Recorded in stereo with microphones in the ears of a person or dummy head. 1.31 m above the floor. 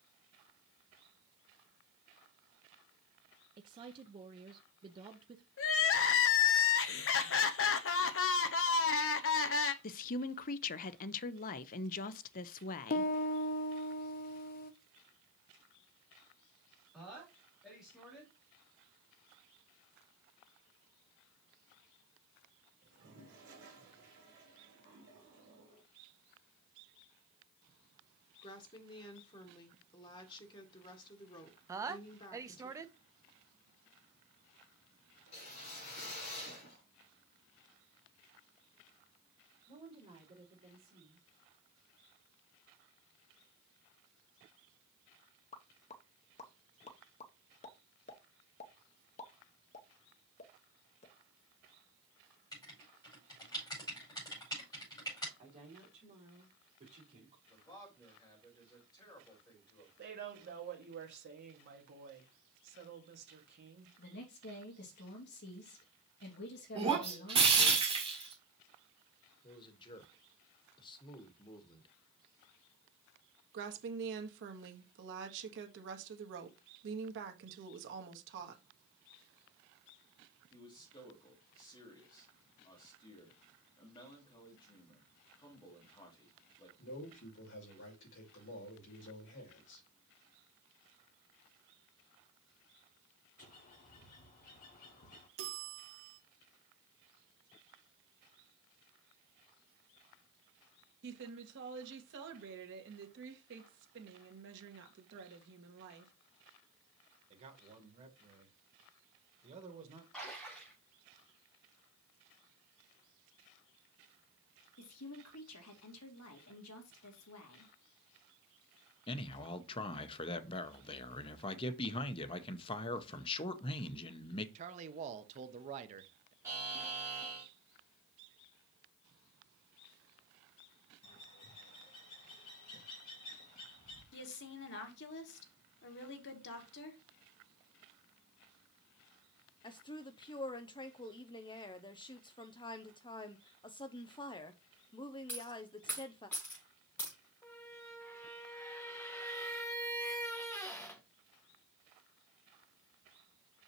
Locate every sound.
3.6 s a woman speaking: 30° right (ahead or behind), 0.6 m
5.6 s crying: 55° left (ahead or behind), 0.6 m
9.8 s a woman speaking: 45° left (ahead or behind), 0.5 m
12.9 s a piano: 45° left (ahead or behind), 0.5 m
16.9 s a woman speaking: centre (ahead or behind), 3 m
22.8 s a toilet flushing: 55° right (ahead or behind), 3 m
28.4 s a woman speaking: 25° left (ahead or behind), 1.1 m
31.7 s a woman speaking: 15° right (ahead or behind), 0.6 m
35.3 s a whoosh: 45° left (ahead or behind), 3 m
39.7 s a woman speaking: 35° right (ahead or behind), 4 m
45.5 s a pop: 35° left (ahead or behind), 0.8 m
52.5 s writing: 20° left (ahead or behind), 5 m
55.4 s a woman speaking: 35° right (ahead or behind), 4 m
57.5 s a man speaking: 20° left (ahead or behind), 4.5 m
60.0 s a woman speaking: 50° right (ahead or behind), 1.8 m
64.0 s a woman speaking: 50° left (ahead or behind), 2.5 m
66.8 s breaking glass: 30° right (ahead or behind), 1.9 m
69.4 s a man speaking: 25° left (ahead or behind), 1.1 m
73.5 s a woman speaking: 65° right (ahead or behind), 1.4 m
80.5 s a man speaking: 20° left (ahead or behind), 2.5 m
86.8 s a man speaking: 55° left (ahead or behind), 2.5 m
93.4 s a bird: 40° left (ahead or behind), 1.2 m
95.4 s a bell: 65° right (ahead or behind), 0.9 m
101.0 s a woman speaking: 65° right (ahead or behind), 1.6 m
107.3 s a man speaking: 40° right (ahead or behind), 1.5 m
110.1 s a splash: 5° left (ahead or behind), 3 m
114.8 s a woman speaking: 85° left, 2 m
119.1 s a man speaking: 30° left (ahead or behind), 0.7 m
124.5 s a man speaking: 40° right (ahead or behind), 0.8 m
126.4 s a buzzer: 15° right (ahead or behind), 2 m
131.0 s a bird: 40° left (ahead or behind), 2.5 m
134.1 s a woman speaking: 65° left (ahead or behind), 1.5 m
139.6 s a woman speaking: 20° left (ahead or behind), 0.6 m
145.3 s a dropped coin: 10° left (ahead or behind), 4.5 m
147.4 s a squeak: 10° left (ahead or behind), 0.9 m